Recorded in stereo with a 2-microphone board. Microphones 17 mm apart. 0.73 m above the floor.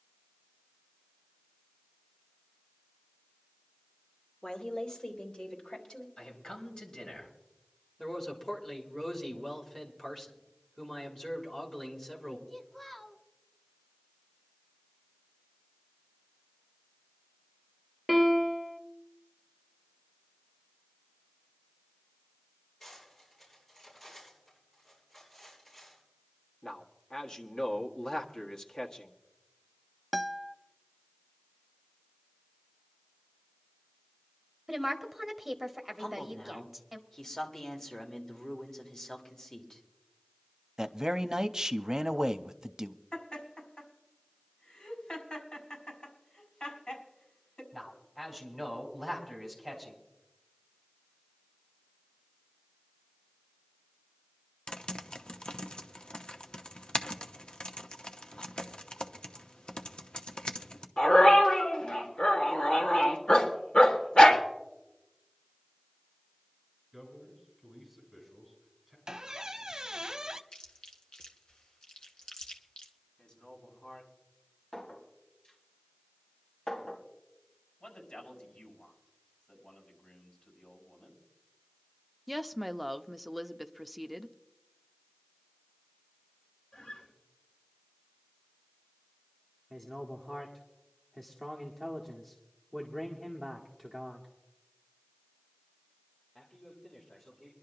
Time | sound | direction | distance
4.4 | a woman speaking | 65° left (ahead or behind) | 2.0 m
6.2 | a man speaking | 60° left (ahead or behind) | 4.5 m
8.0 | a man speaking | 25° left (ahead or behind) | 3 m
12.5 | a child speaking | 20° left (ahead or behind) | 1.0 m
18.1 | a piano | 5° right (ahead or behind) | 1.2 m
22.8 | cutlery clinking | 25° left (ahead or behind) | 9.5 m
26.6 | a man speaking | 45° left (ahead or behind) | 1.4 m
30.1 | a guitar | 5° right (ahead or behind) | 0.5 m
34.7 | a woman speaking | 10° right (ahead or behind) | 1.3 m
36.0 | a man speaking | 35° left (ahead or behind) | 2 m
40.8 | a man speaking | 45° right (ahead or behind) | 0.6 m
43.1 | laughter | 80° left | 5.5 m
47.7 | a man speaking | 5° left (ahead or behind) | 4.5 m
54.7 | typing on a keyboard | 70° left (ahead or behind) | 0.8 m
61.0 | a dog barking | 85° left | 3.5 m
66.9 | a man speaking | centre (ahead or behind) | 8 m
69.1 | a squeak | 45° right (ahead or behind) | 0.7 m
70.5 | chewing | 65° left (ahead or behind) | 1.7 m
73.2 | a man speaking | 75° left (ahead or behind) | 6 m
74.7 | a clink | 55° left (ahead or behind) | 3 m
77.8 | a man speaking | 80° left | 5.5 m
82.3 | a woman speaking | 5° right (ahead or behind) | 0.5 m
86.7 | a guitar | 80° left | 8.5 m
89.7 | a man speaking | 15° left (ahead or behind) | 1.5 m
96.3 | a man speaking | 35° left (ahead or behind) | 3 m